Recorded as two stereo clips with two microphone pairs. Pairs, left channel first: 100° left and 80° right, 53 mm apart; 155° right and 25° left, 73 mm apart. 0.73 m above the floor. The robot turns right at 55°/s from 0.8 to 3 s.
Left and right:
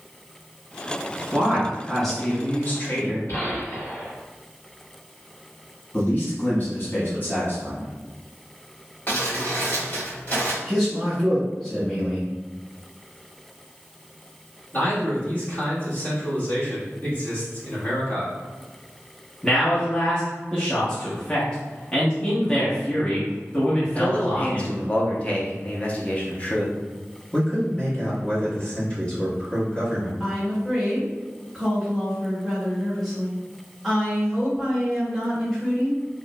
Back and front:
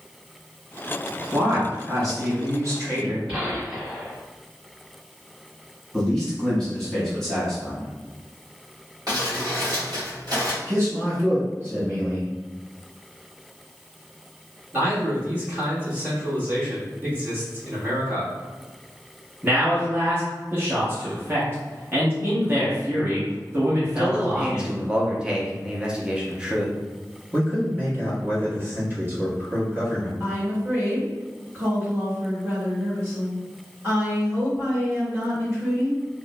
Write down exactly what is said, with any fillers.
Why? asked the amused trader. The least glimpse of his face would satisfy him. Kiss my foot, said Maylene. Neither of these kinds of centralization exists in America. Now at last the shots took effect, and in their fury, the women fell along into a vulgar take in the investigation of truth. We couldn't make out whether the sentries were pro-government. I'm afraid, called Lawford rather nervously. I hope I am not intruding.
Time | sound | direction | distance
1.3 | a woman speaking | 25° right | 0.8 m
3.3 | a gunshot | 90° left | 1.8 m
5.9 | a man speaking | 125° left | 1.0 m
9.1 | crumpling | 50° left | 1.5 m
10.7 | a man speaking | 30° left | 0.9 m
14.7 | a man speaking | 70° left | 1.3 m
19.4 | a man speaking | 40° left | 0.8 m
24.0 | a man speaking | 85° left | 0.5 m
27.3 | a man speaking | 50° left | 1.1 m
30.2 | a woman speaking | 10° left | 1.3 m